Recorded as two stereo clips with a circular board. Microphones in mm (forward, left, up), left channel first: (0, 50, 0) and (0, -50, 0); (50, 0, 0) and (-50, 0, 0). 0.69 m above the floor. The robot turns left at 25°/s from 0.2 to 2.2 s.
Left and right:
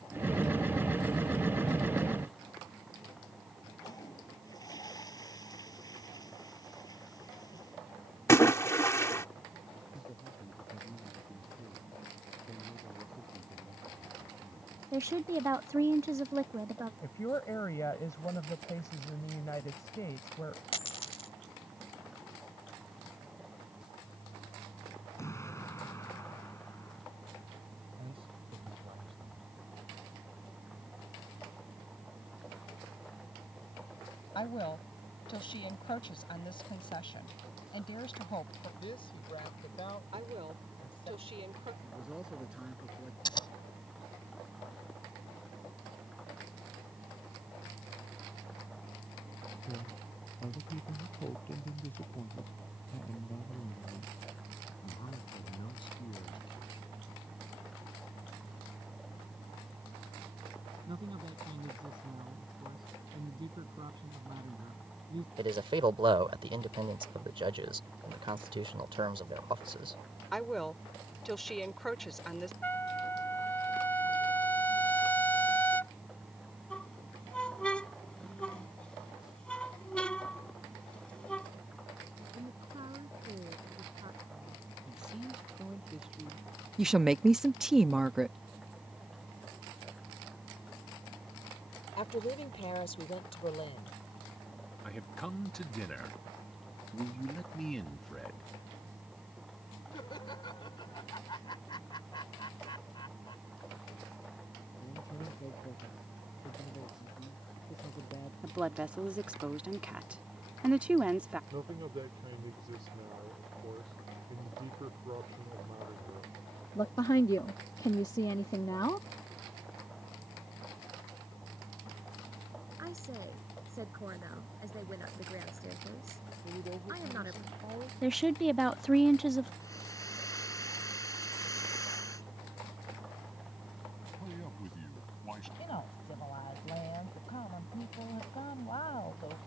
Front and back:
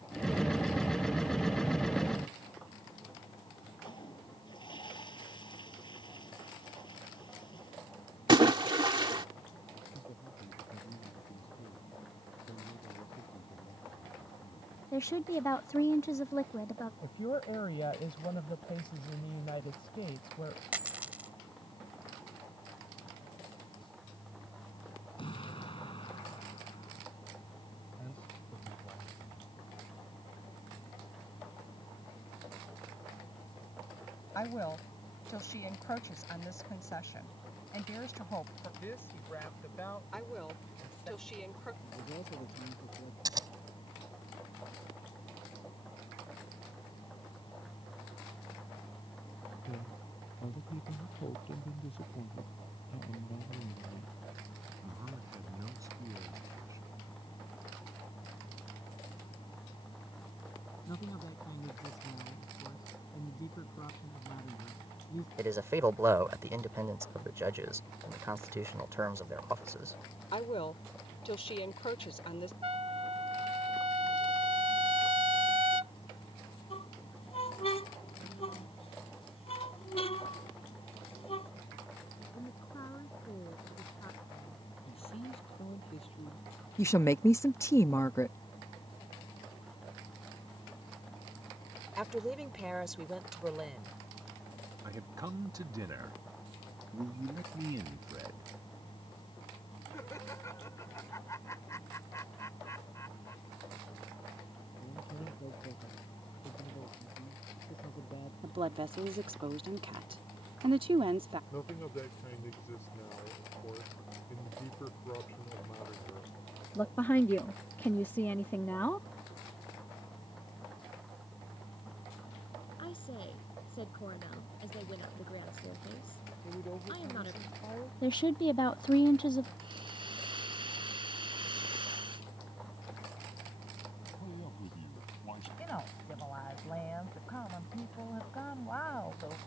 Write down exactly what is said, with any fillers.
There should be about three inches of liquid above. If your area is one of the places in the United States where... I will, till she encroaches on this concession, and dares to hope for this he rapped about. I will, till she encroaches. There's also the time for collecting. Other people have hoped and been disappointed. I am not alone. Muhammad had no skills. Nothing of that kind exists now, of course, and the deeper corruption of Lattimer. It is a fatal blow at the independence of the judges and the constitutional terms of their offices. I will, till she encroaches on this. You shall make me some tea, Margaret. After leaving Paris, we went to Berlin. I have come to dinner. Will you let me in, Fred? The blood vessel is exposed and cut, and the two ends back. Nothing of that kind exists now, of course, in the deeper corruption of modern Europe. Look behind you. Can you see anything now? I say, said Coronel, as they went up the grand staircase. I am not a... There should be about three inches of... Hurry up with you. Why... You know, civilized lands, the common people have gone wild over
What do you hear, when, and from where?
3.8 s a toilet flushing: 40° left
8.3 s a splash: 150° left
9.9 s a man speaking: straight ahead
14.9 s a woman speaking: 40° right
17.0 s a woman speaking: 30° left
20.7 s a dropped coin: 110° left
25.2 s an explosion: 30° left
28.0 s a man speaking: 75° right
34.4 s a woman speaking: 55° left
38.8 s a woman speaking: 65° left
40.1 s a woman speaking: 85° right
41.8 s a man speaking: 10° right
43.2 s scissors: 130° left
49.7 s a man speaking: 20° left
54.8 s a man speaking: 125° left
60.9 s a man speaking: 50° right
65.4 s a man speaking: 120° right
70.3 s a woman speaking: 5° left
72.6 s a trumpet: 160° left
76.7 s a squeak: 10° left
82.3 s a woman speaking: 55° right
84.8 s a man speaking: 5° right
86.8 s a woman speaking: 10° right
92.0 s a woman speaking: 95° left
94.8 s a man speaking: 170° left
99.9 s laughter: 55° left
104.8 s a man speaking: 35° left
108.4 s a woman speaking: 165° right
111.5 s a man speaking: 60° right
116.8 s a woman speaking: 60° left
122.8 s a woman speaking: 30° right
126.4 s a woman speaking: 60° right
128.0 s a woman speaking: straight ahead
129.6 s a hiss: 145° left
134.2 s a man speaking: 5° left
135.6 s a woman speaking: 75° left